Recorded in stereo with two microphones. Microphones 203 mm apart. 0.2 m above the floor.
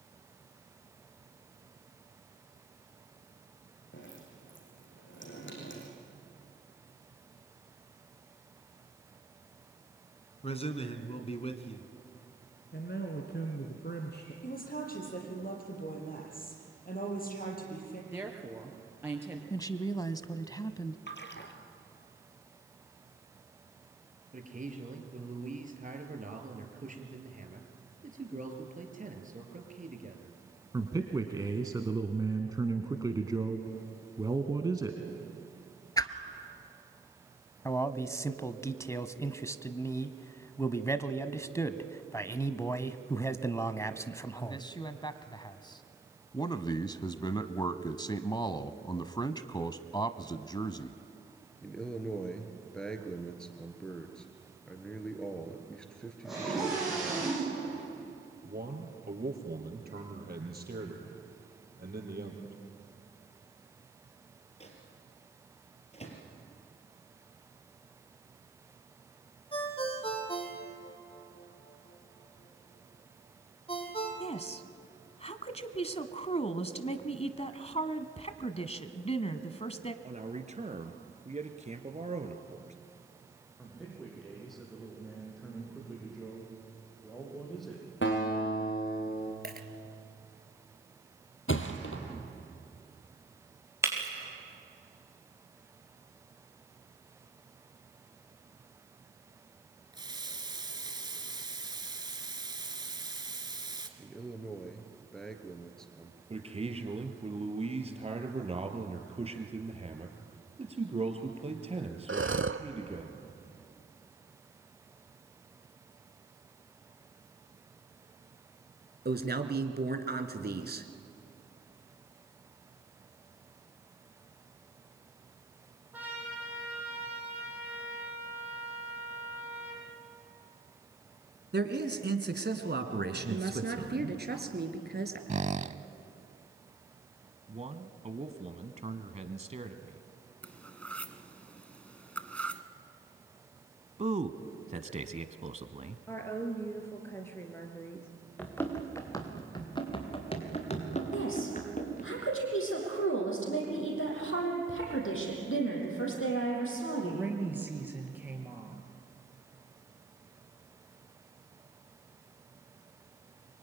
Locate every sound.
3.9 s dripping: 65° left (ahead or behind), 7.5 m
10.4 s a man speaking: 30° left (ahead or behind), 2 m
12.7 s a man speaking: 55° left (ahead or behind), 2.5 m
14.4 s a woman speaking: 45° left (ahead or behind), 6.5 m
18.1 s a woman speaking: 10° right (ahead or behind), 3 m
19.5 s a woman speaking: 20° left (ahead or behind), 1.0 m
21.1 s a splash: 60° left (ahead or behind), 2.5 m
24.3 s a man speaking: 40° right (ahead or behind), 4 m
30.7 s a man speaking: 20° right (ahead or behind), 1.4 m
36.0 s a whoosh: 20° left (ahead or behind), 1.2 m
37.6 s a man speaking: 15° left (ahead or behind), 1.0 m
44.4 s a man speaking: 20° left (ahead or behind), 1.3 m
46.3 s a man speaking: 20° left (ahead or behind), 1.0 m
51.6 s a man speaking: 5° left (ahead or behind), 3 m
56.2 s a scream: centre (ahead or behind), 9 m
58.4 s a man speaking: 50° right (ahead or behind), 5 m
64.6 s a microwave: 30° left (ahead or behind), 4.5 m
69.5 s a ringtone: 25° left (ahead or behind), 4 m
74.2 s a woman speaking: 30° left (ahead or behind), 1.2 m
80.0 s a man speaking: 35° right (ahead or behind), 2.5 m
83.6 s a man speaking: centre (ahead or behind), 7.5 m
88.0 s a guitar: 65° left (ahead or behind), 8 m
89.4 s a dropped coin: 50° right (ahead or behind), 2 m
91.5 s a thud: 75° left (ahead or behind), 3 m
93.8 s breaking glass: 15° right (ahead or behind), 7 m
99.9 s a running tap: 20° right (ahead or behind), 2 m
104.0 s a man speaking: 5° left (ahead or behind), 3 m
106.3 s a man speaking: 30° right (ahead or behind), 3.5 m
112.1 s breathing: 85° right, 1.3 m
119.0 s a man speaking: 50° right (ahead or behind), 2.5 m
125.9 s a trumpet: 10° right (ahead or behind), 7.5 m
131.5 s a man speaking: 55° right (ahead or behind), 2.5 m
133.3 s a woman speaking: 55° right (ahead or behind), 3 m
135.3 s a squeak: 35° right (ahead or behind), 0.7 m
137.5 s a man speaking: 35° right (ahead or behind), 1.6 m
140.4 s cutlery clinking: 5° left (ahead or behind), 1.2 m
144.0 s a man speaking: 35° right (ahead or behind), 1.3 m
146.1 s a woman speaking: 10° left (ahead or behind), 4 m
148.4 s running footsteps: 10° left (ahead or behind), 4 m; by 152.1 s 40° left (ahead or behind), 5 m
151.1 s a woman speaking: 80° left, 7 m
157.0 s a woman speaking: 10° right (ahead or behind), 3.5 m